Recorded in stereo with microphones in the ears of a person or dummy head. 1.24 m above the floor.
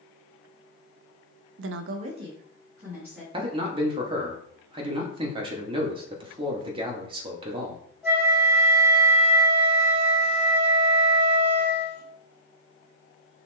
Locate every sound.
1.6 s a woman speaking: 70° right (ahead or behind), 0.5 m; by 3.2 s 10° right (ahead or behind), 2.5 m
3.3 s a man speaking: 30° right (ahead or behind), 1.0 m
8.0 s a flute: centre (ahead or behind), 2 m